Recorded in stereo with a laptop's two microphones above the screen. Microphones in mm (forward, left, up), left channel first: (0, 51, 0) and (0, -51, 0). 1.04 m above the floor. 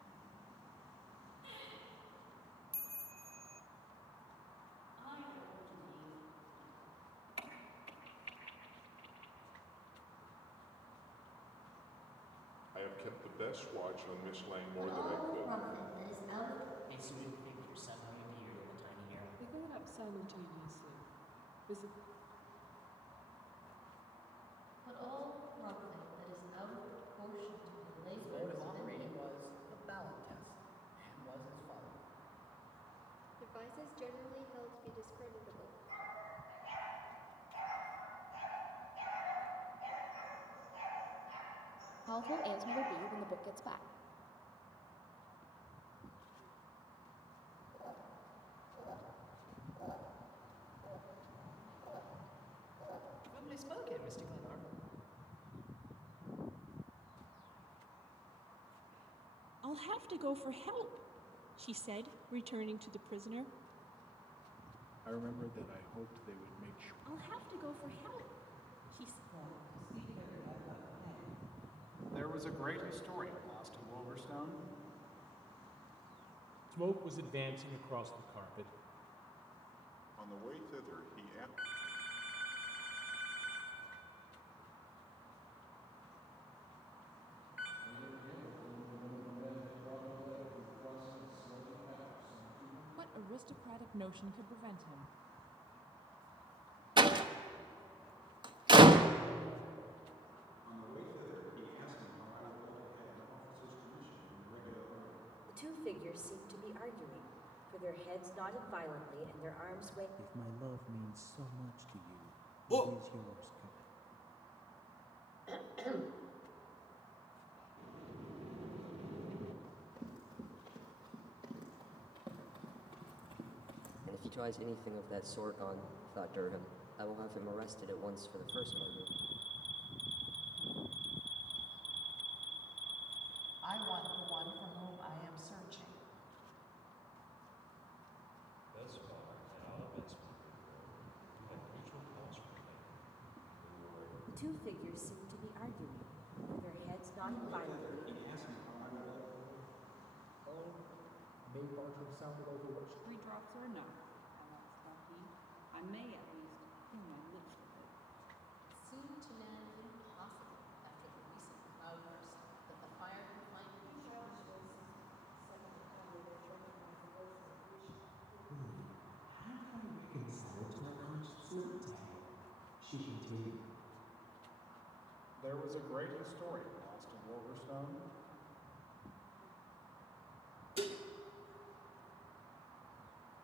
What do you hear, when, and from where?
1.4 s laughter: 70° right (ahead or behind), 6.5 m
2.7 s a chime: 60° right (ahead or behind), 0.6 m
5.0 s a woman speaking: 80° right, 5.5 m
7.4 s a crack: 80° right, 2.5 m
12.7 s a man speaking: 75° right (ahead or behind), 3 m
14.8 s a woman speaking: 55° right (ahead or behind), 8 m
16.9 s a man speaking: 65° right (ahead or behind), 5.5 m
19.4 s a woman speaking: 85° right, 1.8 m
24.8 s a woman speaking: 50° right (ahead or behind), 7 m
28.1 s a man speaking: 15° right (ahead or behind), 5 m
33.4 s a woman speaking: 10° right (ahead or behind), 3 m
35.9 s a dog barking: 85° right, 9 m
42.1 s a woman speaking: 40° left (ahead or behind), 0.9 m
47.7 s a squeak: 45° right (ahead or behind), 3 m
53.3 s a man speaking: 5° right (ahead or behind), 3.5 m
59.6 s a woman speaking: 70° right (ahead or behind), 0.6 m
65.0 s a man speaking: 15° right (ahead or behind), 1.4 m
67.0 s a woman speaking: 15° right (ahead or behind), 2 m
69.3 s a woman speaking: 45° right (ahead or behind), 5 m
72.1 s a man speaking: centre (ahead or behind), 3.5 m
76.7 s a man speaking: 35° right (ahead or behind), 0.6 m
80.2 s a man speaking: 5° left (ahead or behind), 1.9 m
81.6 s a phone ringing: 20° right (ahead or behind), 6 m
87.8 s a man speaking: 45° right (ahead or behind), 7 m
93.0 s a woman speaking: 50° right (ahead or behind), 0.7 m
97.0 s a door slam: 45° right (ahead or behind), 0.9 m
100.7 s a man speaking: 55° right (ahead or behind), 8.5 m
105.5 s a woman speaking: 10° right (ahead or behind), 3 m
110.2 s a man speaking: 30° right (ahead or behind), 0.5 m
112.7 s a shout: 70° left (ahead or behind), 0.6 m
115.5 s a cough: 25° right (ahead or behind), 0.7 m
117.8 s a sliding door: 80° right, 1.8 m
119.6 s running footsteps: 40° right (ahead or behind), 7 m; by 124.0 s 60° right (ahead or behind), 3.5 m
124.1 s a man speaking: 40° right (ahead or behind), 1.2 m
128.5 s an alarm: 70° right (ahead or behind), 6.5 m
133.6 s a woman speaking: 10° right (ahead or behind), 5.5 m
138.7 s a man speaking: 80° right, 5 m
144.3 s a woman speaking: 25° right (ahead or behind), 2.5 m
147.2 s a man speaking: 85° right, 9 m
149.3 s a man speaking: 75° right (ahead or behind), 1.7 m
153.1 s a woman speaking: 85° right, 1.2 m
158.6 s a woman speaking: 35° right (ahead or behind), 5.5 m
163.8 s a woman speaking: 85° right, 4 m
168.5 s a woman speaking: 70° right (ahead or behind), 3 m
175.4 s a man speaking: 30° right (ahead or behind), 4 m
180.8 s dishes clattering: 65° right (ahead or behind), 1.8 m